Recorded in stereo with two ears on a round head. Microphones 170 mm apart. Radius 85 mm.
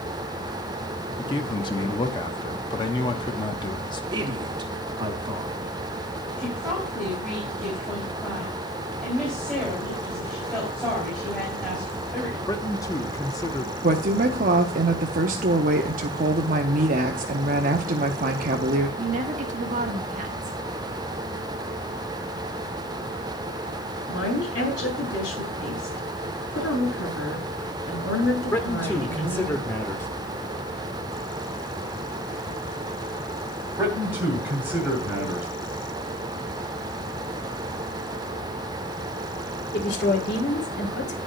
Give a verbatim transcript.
He gave them to me to look after, but I knew I could not do it. Idiot, I thought. She promptly agreed to give twenty-five, and Miss Sarah, because she felt sorry she hadn't asked for thirty. Britain, too, considered. I threw my cloth in at the first doorway and took hold of my meat axe and ran after my fine cavalier. You never get to the bottom of cats. Line the edge of the dish with paste, put on the cover, and burn it to Britain, too, considered matters. Britain, too, considered matters. It destroyed demons and puts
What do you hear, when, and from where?
1.2 s a man speaking: 25° left (ahead or behind), 0.8 m
4.1 s a man speaking: 25° right (ahead or behind), 1.2 m
6.4 s a woman speaking: 5° left (ahead or behind), 4.5 m
12.5 s a man speaking: 20° left (ahead or behind), 0.7 m
13.8 s a woman speaking: 45° right (ahead or behind), 0.8 m
19.0 s a woman speaking: 40° right (ahead or behind), 1.4 m
24.1 s a woman speaking: 65° left (ahead or behind), 3.5 m
28.5 s a man speaking: 10° left (ahead or behind), 1.5 m
33.8 s a man speaking: 10° right (ahead or behind), 3 m
39.7 s a woman speaking: 60° left (ahead or behind), 2 m